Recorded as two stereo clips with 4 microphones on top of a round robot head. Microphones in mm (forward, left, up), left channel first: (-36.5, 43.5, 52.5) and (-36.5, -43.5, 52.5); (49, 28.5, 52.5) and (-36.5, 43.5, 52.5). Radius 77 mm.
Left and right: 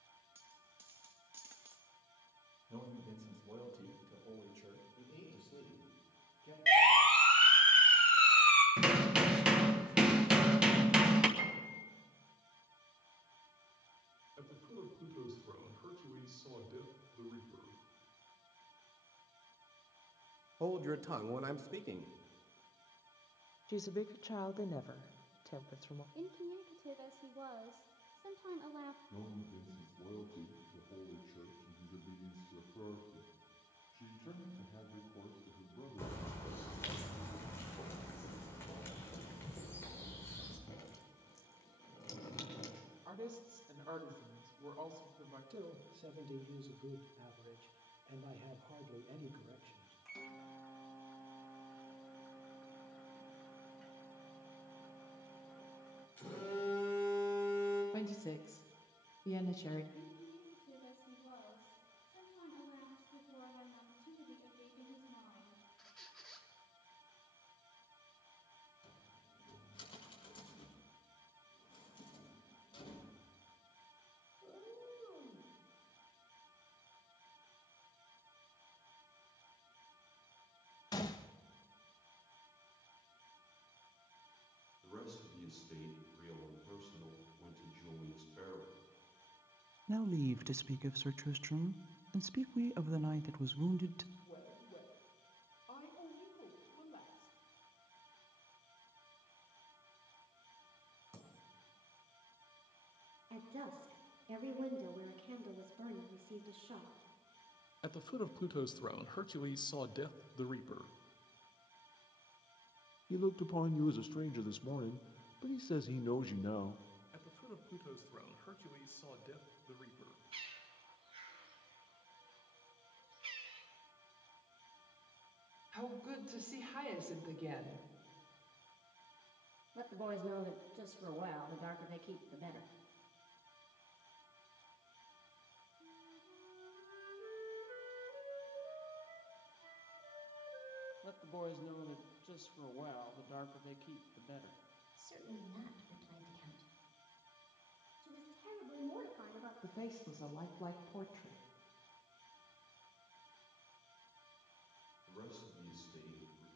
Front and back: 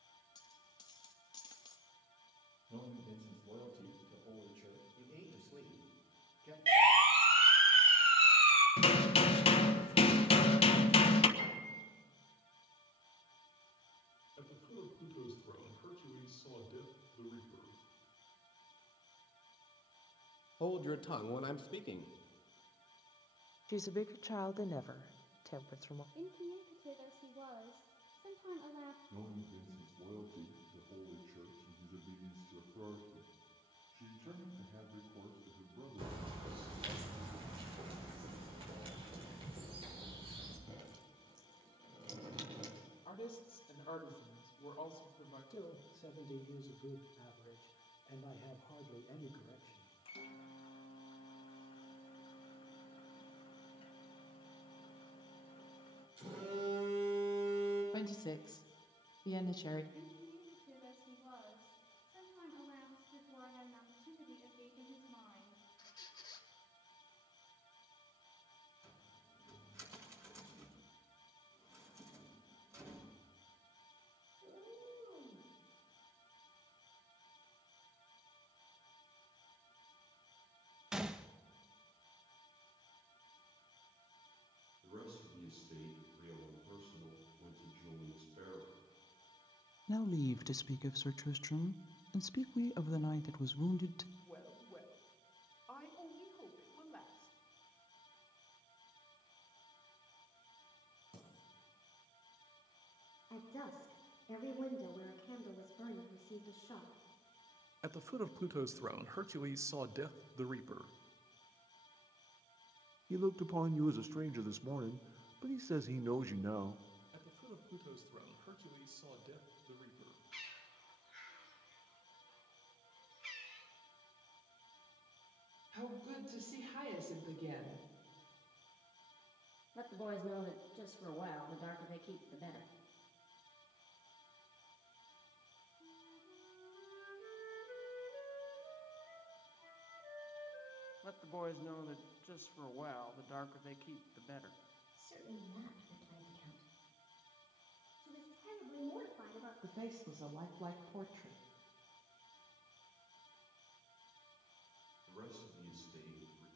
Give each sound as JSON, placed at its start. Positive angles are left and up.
{"t": 0.3, "sound": "a dropped coin", "azimuth_deg": -25, "distance_m": 0.7}
{"t": 2.7, "sound": "a man speaking", "azimuth_deg": -145, "distance_m": 4.5}
{"t": 5.0, "sound": "a man speaking", "azimuth_deg": 115, "distance_m": 5.5}
{"t": 6.7, "sound": "a siren", "azimuth_deg": 170, "distance_m": 7.5}
{"t": 8.8, "sound": "hammering", "azimuth_deg": -10, "distance_m": 1.3}
{"t": 11.4, "sound": "a piano", "azimuth_deg": -160, "distance_m": 7.0}
{"t": 14.4, "sound": "a man speaking", "azimuth_deg": -40, "distance_m": 3.0}
{"t": 20.6, "sound": "a man speaking", "azimuth_deg": -35, "distance_m": 1.0}
{"t": 23.7, "sound": "a woman speaking", "azimuth_deg": 40, "distance_m": 0.6}
{"t": 26.1, "sound": "a woman speaking", "azimuth_deg": -135, "distance_m": 0.7}
{"t": 29.1, "sound": "a man speaking", "azimuth_deg": 135, "distance_m": 2.5}
{"t": 36.0, "sound": "a bird", "azimuth_deg": 150, "distance_m": 5.0}
{"t": 40.7, "sound": "dripping", "azimuth_deg": 140, "distance_m": 3.0}
{"t": 43.0, "sound": "a woman speaking", "azimuth_deg": -35, "distance_m": 2.5}
{"t": 45.5, "sound": "a man speaking", "azimuth_deg": -65, "distance_m": 1.9}
{"t": 50.0, "sound": "a microwave", "azimuth_deg": 0, "distance_m": 1.4}
{"t": 56.2, "sound": "a phone buzzing", "azimuth_deg": 160, "distance_m": 8.5}
{"t": 57.9, "sound": "a woman speaking", "azimuth_deg": 35, "distance_m": 1.1}
{"t": 59.9, "sound": "a woman speaking", "azimuth_deg": 95, "distance_m": 3.5}
{"t": 65.8, "sound": "a squeak", "azimuth_deg": 5, "distance_m": 1.0}
{"t": 68.8, "sound": "a cupboard door", "azimuth_deg": 115, "distance_m": 6.5}
{"t": 74.4, "sound": "a cat meowing", "azimuth_deg": 180, "distance_m": 3.0}
{"t": 80.9, "sound": "a gunshot", "azimuth_deg": 95, "distance_m": 0.6}
{"t": 84.8, "sound": "a man speaking", "azimuth_deg": 180, "distance_m": 6.5}
{"t": 89.9, "sound": "a woman speaking", "azimuth_deg": -40, "distance_m": 0.5}
{"t": 94.2, "sound": "a woman speaking", "azimuth_deg": 70, "distance_m": 2.5}
{"t": 101.1, "sound": "a dropped coin", "azimuth_deg": -145, "distance_m": 3.5}
{"t": 103.3, "sound": "a woman speaking", "azimuth_deg": -70, "distance_m": 2.5}
{"t": 107.8, "sound": "a man speaking", "azimuth_deg": 115, "distance_m": 0.9}
{"t": 113.1, "sound": "a man speaking", "azimuth_deg": 115, "distance_m": 0.6}
{"t": 117.1, "sound": "a man speaking", "azimuth_deg": 155, "distance_m": 1.9}
{"t": 120.3, "sound": "a bird", "azimuth_deg": -100, "distance_m": 3.0}
{"t": 125.7, "sound": "a woman speaking", "azimuth_deg": -165, "distance_m": 3.5}
{"t": 129.8, "sound": "a woman speaking", "azimuth_deg": -85, "distance_m": 1.5}
{"t": 135.8, "sound": "a flute", "azimuth_deg": -110, "distance_m": 3.0}
{"t": 141.0, "sound": "a woman speaking", "azimuth_deg": 55, "distance_m": 1.1}
{"t": 145.0, "sound": "a woman speaking", "azimuth_deg": -135, "distance_m": 5.5}
{"t": 148.0, "sound": "a woman speaking", "azimuth_deg": -120, "distance_m": 2.5}
{"t": 149.6, "sound": "a woman speaking", "azimuth_deg": 130, "distance_m": 1.7}
{"t": 155.1, "sound": "a man speaking", "azimuth_deg": 130, "distance_m": 6.5}